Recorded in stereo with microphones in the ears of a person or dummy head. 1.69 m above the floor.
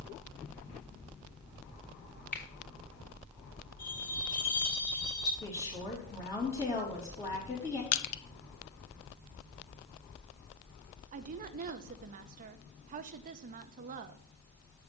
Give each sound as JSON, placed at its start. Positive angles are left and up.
{"t": 2.3, "sound": "a finger snap", "side_deg": 10, "distance_m": 3.0}
{"t": 3.8, "sound": "a bell", "side_deg": 75, "distance_m": 4.0}
{"t": 5.4, "sound": "a woman speaking", "side_deg": 20, "distance_m": 3.0}
{"t": 7.9, "sound": "crushing", "side_deg": 85, "distance_m": 0.5}
{"t": 11.1, "sound": "a woman speaking", "side_deg": -45, "distance_m": 0.5}